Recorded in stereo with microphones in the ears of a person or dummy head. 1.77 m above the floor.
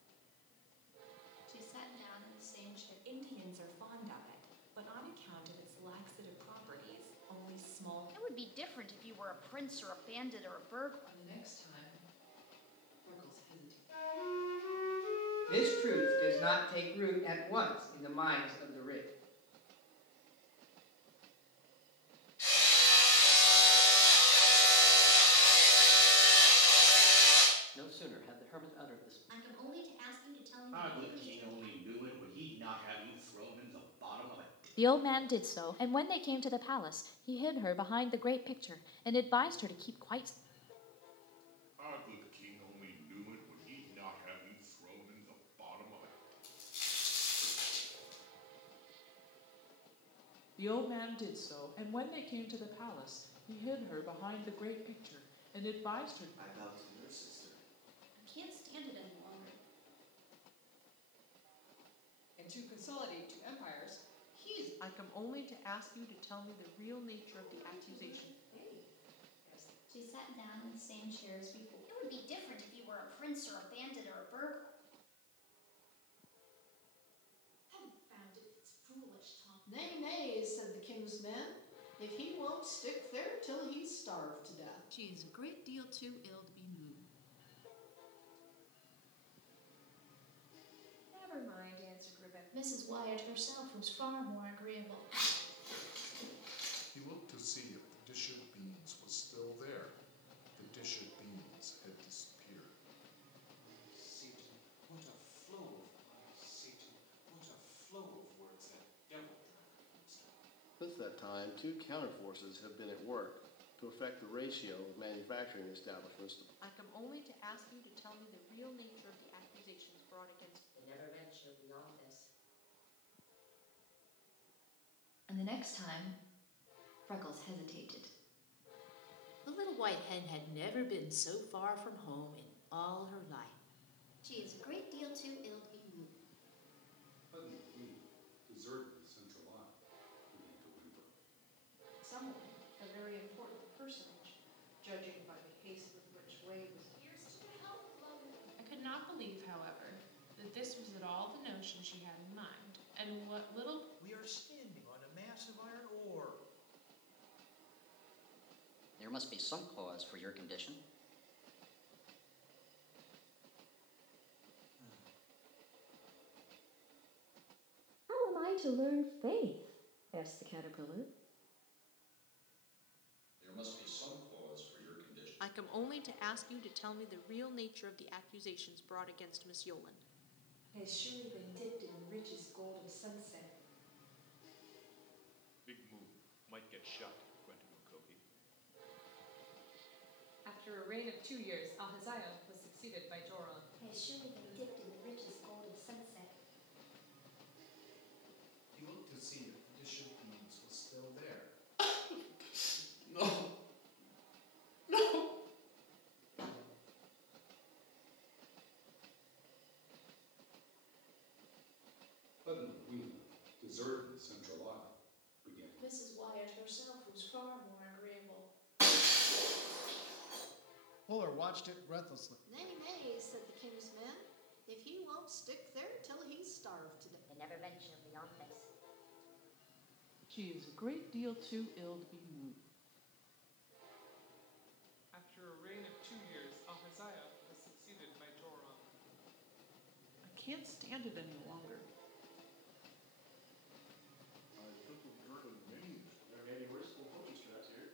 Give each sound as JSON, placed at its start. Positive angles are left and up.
{"t": 1.5, "sound": "a woman speaking", "side_deg": 35, "distance_m": 1.4}
{"t": 3.0, "sound": "a woman speaking", "side_deg": -85, "distance_m": 2.5}
{"t": 8.1, "sound": "a woman speaking", "side_deg": 5, "distance_m": 1.0}
{"t": 11.1, "sound": "a woman speaking", "side_deg": 50, "distance_m": 5.5}
{"t": 13.9, "sound": "a flute", "side_deg": 55, "distance_m": 5.5}
{"t": 15.5, "sound": "a man speaking", "side_deg": 20, "distance_m": 3.0}
{"t": 22.4, "sound": "hammering", "side_deg": 10, "distance_m": 5.0}
{"t": 27.7, "sound": "a man speaking", "side_deg": 5, "distance_m": 2.5}
{"t": 29.3, "sound": "a woman speaking", "side_deg": -80, "distance_m": 5.5}
{"t": 30.7, "sound": "a man speaking", "side_deg": -60, "distance_m": 2.0}
{"t": 34.8, "sound": "a woman speaking", "side_deg": 25, "distance_m": 0.5}
{"t": 41.8, "sound": "a man speaking", "side_deg": -45, "distance_m": 2.5}
{"t": 46.4, "sound": "a crack", "side_deg": 45, "distance_m": 5.0}
{"t": 50.6, "sound": "a woman speaking", "side_deg": 20, "distance_m": 1.0}
{"t": 56.4, "sound": "a man speaking", "side_deg": -45, "distance_m": 3.0}
{"t": 58.1, "sound": "a woman speaking", "side_deg": -60, "distance_m": 3.0}
{"t": 62.4, "sound": "a woman speaking", "side_deg": 40, "distance_m": 2.0}
{"t": 64.8, "sound": "a woman speaking", "side_deg": 15, "distance_m": 1.0}
{"t": 67.3, "sound": "a woman speaking", "side_deg": 65, "distance_m": 6.0}
{"t": 69.9, "sound": "a woman speaking", "side_deg": 40, "distance_m": 2.0}
{"t": 71.9, "sound": "a woman speaking", "side_deg": 40, "distance_m": 2.5}
{"t": 77.7, "sound": "a woman speaking", "side_deg": -75, "distance_m": 3.0}
{"t": 79.7, "sound": "a woman speaking", "side_deg": 30, "distance_m": 3.5}
{"t": 84.9, "sound": "a woman speaking", "side_deg": 75, "distance_m": 1.2}
{"t": 91.1, "sound": "a woman speaking", "side_deg": -10, "distance_m": 3.0}
{"t": 92.5, "sound": "a woman speaking", "side_deg": -80, "distance_m": 2.0}
{"t": 95.1, "sound": "a zipper", "side_deg": 5, "distance_m": 4.0}
{"t": 96.9, "sound": "a man speaking", "side_deg": 75, "distance_m": 1.6}
{"t": 103.6, "sound": "a man speaking", "side_deg": 50, "distance_m": 1.4}
{"t": 106.0, "sound": "a man speaking", "side_deg": 35, "distance_m": 5.0}
{"t": 110.8, "sound": "a man speaking", "side_deg": 25, "distance_m": 1.1}
{"t": 116.6, "sound": "a woman speaking", "side_deg": 20, "distance_m": 1.1}
{"t": 120.7, "sound": "a woman speaking", "side_deg": 60, "distance_m": 4.0}
{"t": 125.3, "sound": "a woman speaking", "side_deg": 10, "distance_m": 2.5}
{"t": 129.5, "sound": "a woman speaking", "side_deg": 60, "distance_m": 1.1}
{"t": 134.2, "sound": "a woman speaking", "side_deg": 55, "distance_m": 1.8}
{"t": 137.3, "sound": "a man speaking", "side_deg": -55, "distance_m": 4.0}
{"t": 142.0, "sound": "a woman speaking", "side_deg": -40, "distance_m": 4.0}
{"t": 147.0, "sound": "a woman speaking", "side_deg": 45, "distance_m": 7.0}
{"t": 148.6, "sound": "a woman speaking", "side_deg": -75, "distance_m": 1.8}
{"t": 154.0, "sound": "a man speaking", "side_deg": 70, "distance_m": 1.7}
{"t": 159.0, "sound": "a man speaking", "side_deg": 5, "distance_m": 1.2}
{"t": 164.8, "sound": "breathing", "side_deg": -15, "distance_m": 1.6}
{"t": 168.1, "sound": "a woman speaking", "side_deg": -25, "distance_m": 0.6}
{"t": 173.4, "sound": "a man speaking", "side_deg": -50, "distance_m": 6.0}
{"t": 175.4, "sound": "a woman speaking", "side_deg": 65, "distance_m": 0.6}
{"t": 180.7, "sound": "a woman speaking", "side_deg": -45, "distance_m": 4.5}
{"t": 185.7, "sound": "a man speaking", "side_deg": 5, "distance_m": 1.6}
{"t": 190.4, "sound": "a woman speaking", "side_deg": -20, "distance_m": 2.0}
{"t": 193.8, "sound": "a woman speaking", "side_deg": 10, "distance_m": 3.5}
{"t": 198.8, "sound": "a man speaking", "side_deg": 55, "distance_m": 7.0}
{"t": 201.8, "sound": "crying", "side_deg": 40, "distance_m": 1.7}
{"t": 206.4, "sound": "a thud", "side_deg": 10, "distance_m": 5.5}
{"t": 212.4, "sound": "a man speaking", "side_deg": -50, "distance_m": 5.0}
{"t": 215.8, "sound": "a woman speaking", "side_deg": 50, "distance_m": 7.0}
{"t": 218.8, "sound": "breaking glass", "side_deg": -15, "distance_m": 3.5}
{"t": 221.1, "sound": "a man speaking", "side_deg": 65, "distance_m": 0.7}
{"t": 222.5, "sound": "a woman speaking", "side_deg": -85, "distance_m": 1.1}
{"t": 227.3, "sound": "a woman speaking", "side_deg": 10, "distance_m": 1.8}
{"t": 230.3, "sound": "a woman speaking", "side_deg": -5, "distance_m": 0.6}
{"t": 235.1, "sound": "a woman speaking", "side_deg": 5, "distance_m": 2.0}
{"t": 240.2, "sound": "a woman speaking", "side_deg": -15, "distance_m": 1.0}
{"t": 244.6, "sound": "a man speaking", "side_deg": 25, "distance_m": 1.5}
{"t": 246.2, "sound": "a man speaking", "side_deg": -75, "distance_m": 3.0}